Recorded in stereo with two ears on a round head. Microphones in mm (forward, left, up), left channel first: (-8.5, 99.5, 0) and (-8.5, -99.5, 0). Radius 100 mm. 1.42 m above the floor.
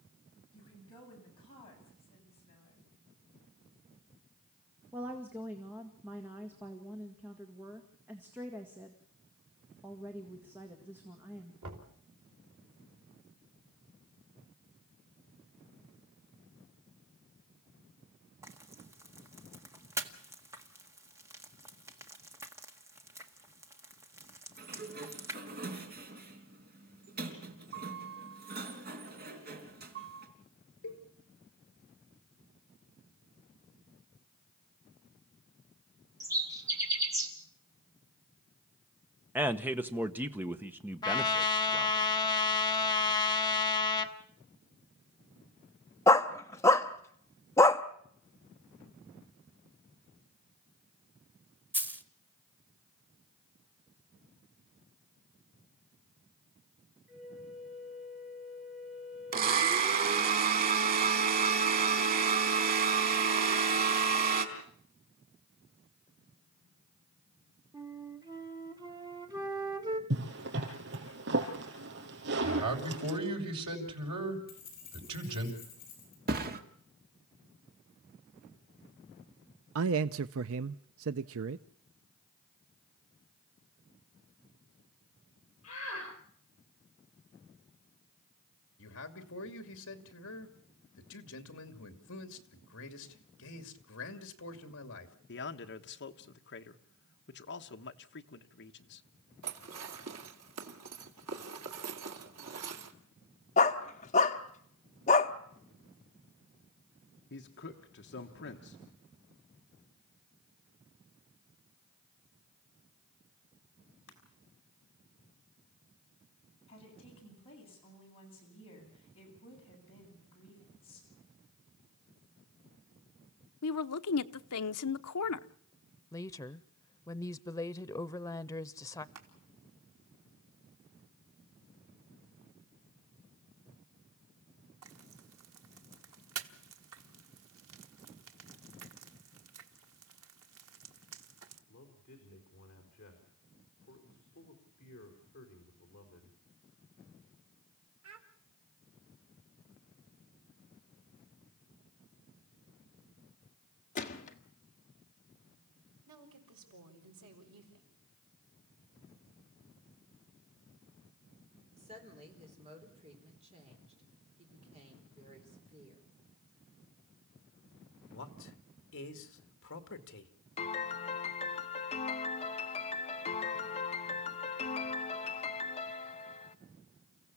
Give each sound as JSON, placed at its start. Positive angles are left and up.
{"t": 0.5, "sound": "a woman speaking", "side_deg": 20, "distance_m": 10.0}
{"t": 4.9, "sound": "a woman speaking", "side_deg": -10, "distance_m": 2.0}
{"t": 11.6, "sound": "knocking", "side_deg": -85, "distance_m": 4.0}
{"t": 18.4, "sound": "frying", "side_deg": -15, "distance_m": 1.5}
{"t": 24.6, "sound": "a sliding door", "side_deg": -45, "distance_m": 3.5}
{"t": 30.8, "sound": "a cowbell", "side_deg": 65, "distance_m": 6.0}
{"t": 36.2, "sound": "a bird", "side_deg": -15, "distance_m": 3.5}
{"t": 39.4, "sound": "a man speaking", "side_deg": -10, "distance_m": 1.1}
{"t": 41.0, "sound": "a trumpet", "side_deg": 20, "distance_m": 1.2}
{"t": 46.1, "sound": "a dog barking", "side_deg": 15, "distance_m": 0.8}
{"t": 51.7, "sound": "a dropped coin", "side_deg": -10, "distance_m": 1.1}
{"t": 57.1, "sound": "a flute", "side_deg": -5, "distance_m": 4.0}
{"t": 59.3, "sound": "a blender", "side_deg": -45, "distance_m": 2.0}
{"t": 67.7, "sound": "a flute", "side_deg": -20, "distance_m": 1.2}
{"t": 70.1, "sound": "a zipper", "side_deg": -55, "distance_m": 5.0}
{"t": 72.4, "sound": "a man speaking", "side_deg": -80, "distance_m": 7.0}
{"t": 74.5, "sound": "keys jangling", "side_deg": 40, "distance_m": 9.5}
{"t": 76.3, "sound": "a thud", "side_deg": -45, "distance_m": 1.6}
{"t": 79.8, "sound": "a man speaking", "side_deg": -65, "distance_m": 0.6}
{"t": 85.6, "sound": "a shout", "side_deg": 65, "distance_m": 8.0}
{"t": 88.8, "sound": "a man speaking", "side_deg": 60, "distance_m": 2.5}
{"t": 95.3, "sound": "a man speaking", "side_deg": 50, "distance_m": 1.3}
{"t": 99.4, "sound": "dishes clattering", "side_deg": -80, "distance_m": 2.0}
{"t": 103.6, "sound": "a dog barking", "side_deg": 35, "distance_m": 1.0}
{"t": 107.3, "sound": "a man speaking", "side_deg": 50, "distance_m": 1.3}
{"t": 114.1, "sound": "crushing", "side_deg": 55, "distance_m": 5.0}
{"t": 116.7, "sound": "a woman speaking", "side_deg": 25, "distance_m": 9.5}
{"t": 123.6, "sound": "a woman speaking", "side_deg": 75, "distance_m": 0.8}
{"t": 126.1, "sound": "a woman speaking", "side_deg": 15, "distance_m": 0.6}
{"t": 129.2, "sound": "crushing", "side_deg": -80, "distance_m": 3.5}
{"t": 134.8, "sound": "frying", "side_deg": -70, "distance_m": 1.5}
{"t": 141.7, "sound": "a man speaking", "side_deg": 40, "distance_m": 4.5}
{"t": 148.0, "sound": "a child speaking", "side_deg": -70, "distance_m": 3.0}
{"t": 153.9, "sound": "a gunshot", "side_deg": 35, "distance_m": 1.7}
{"t": 156.1, "sound": "a woman speaking", "side_deg": -85, "distance_m": 6.0}
{"t": 161.7, "sound": "a woman speaking", "side_deg": -30, "distance_m": 4.5}
{"t": 168.1, "sound": "a man speaking", "side_deg": 55, "distance_m": 2.0}
{"t": 170.6, "sound": "a piano", "side_deg": 30, "distance_m": 0.8}